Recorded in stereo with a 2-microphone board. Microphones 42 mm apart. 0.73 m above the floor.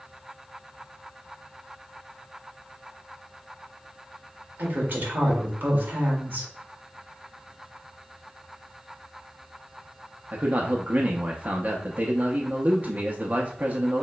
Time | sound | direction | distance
4.6 | a woman speaking | 50° right (ahead or behind) | 1.6 m
10.3 | a man speaking | 35° right (ahead or behind) | 0.5 m